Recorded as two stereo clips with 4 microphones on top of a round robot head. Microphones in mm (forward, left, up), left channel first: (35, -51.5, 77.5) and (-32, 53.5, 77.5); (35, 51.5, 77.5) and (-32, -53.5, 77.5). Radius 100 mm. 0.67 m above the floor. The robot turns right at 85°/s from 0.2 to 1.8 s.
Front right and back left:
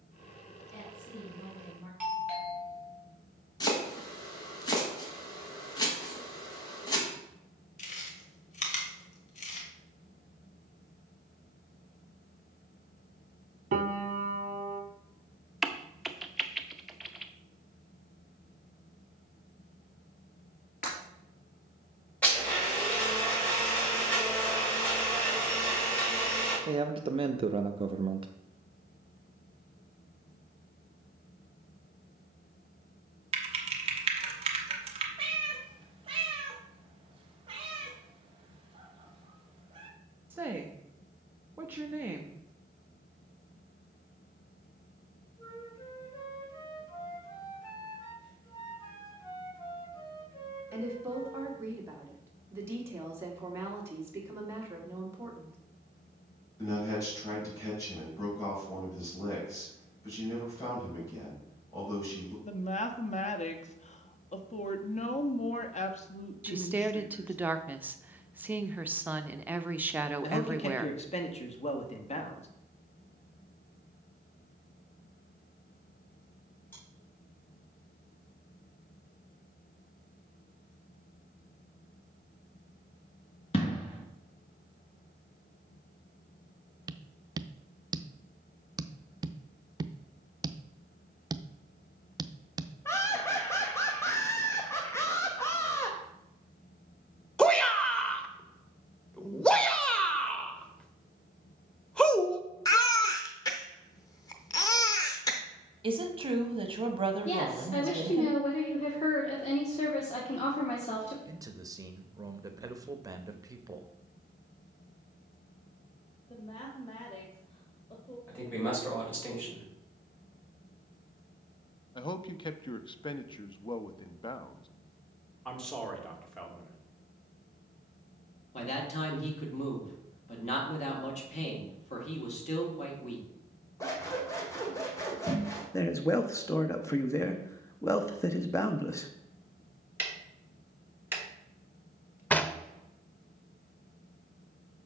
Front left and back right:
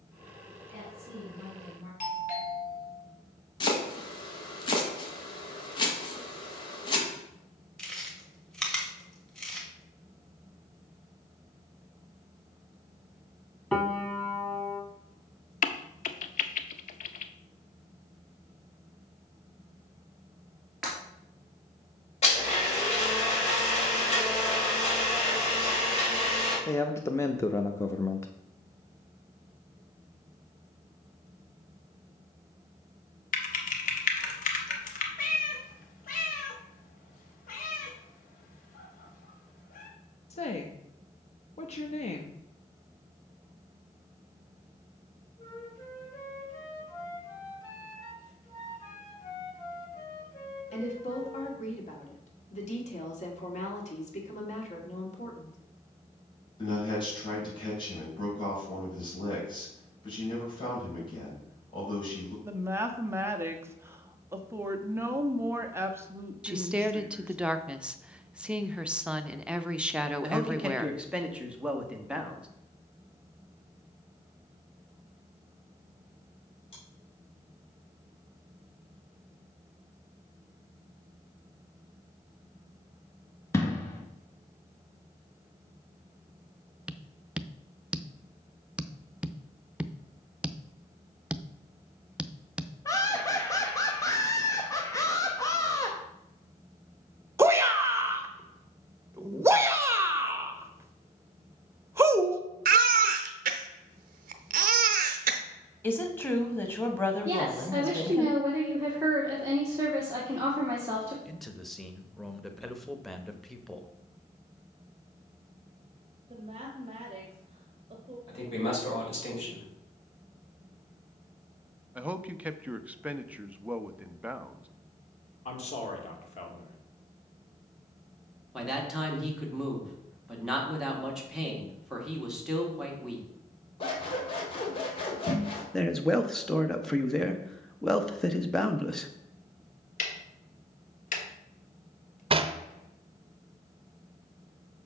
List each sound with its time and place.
0.7 s a woman speaking: 95° right, 4 m; by 1.9 s straight ahead, 4 m
2.0 s a doorbell: 40° left, 3.5 m
3.6 s chopping: 5° left, 1.5 m
7.8 s chewing: 25° right, 1.4 m
13.7 s a piano: 140° left, 0.9 m
15.6 s a crack: 35° left, 0.5 m
20.8 s breaking glass: 35° right, 2.5 m
22.2 s a blender: 20° left, 3.5 m
26.7 s a man speaking: 115° left, 0.6 m
33.3 s typing on a keyboard: 80° left, 1.0 m
35.2 s a cat meowing: 70° left, 1.1 m
40.3 s a woman speaking: 50° left, 0.8 m
45.4 s a flute: straight ahead, 2.5 m
50.7 s a woman speaking: 55° left, 2 m
56.6 s a man speaking: 5° left, 5 m
62.5 s a woman speaking: 55° right, 1.0 m
66.4 s a woman speaking: 170° left, 0.6 m
70.2 s a man speaking: 40° right, 1.1 m
76.7 s chewing: 15° left, 4 m
83.5 s an explosion: 10° right, 1.2 m
86.9 s tapping: 160° left, 0.5 m
92.8 s laughter: 5° left, 0.9 m
97.4 s a shout: 125° right, 1.0 m
102.7 s a baby crying: 120° right, 0.5 m
105.8 s a woman speaking: 120° left, 1.4 m
107.2 s a woman speaking: 60° right, 1.8 m
111.2 s a man speaking: 145° left, 0.9 m
116.3 s a woman speaking: 90° right, 1.4 m
118.3 s a man speaking: 20° left, 3.5 m
122.0 s a man speaking: 50° right, 0.6 m
125.5 s a man speaking: 30° left, 1.7 m
128.5 s a man speaking: 35° right, 2 m
133.8 s scissors: 10° left, 1.7 m
135.7 s a man speaking: 25° right, 0.8 m
140.0 s ticking: 50° left, 1.3 m
142.3 s knocking: 130° right, 0.7 m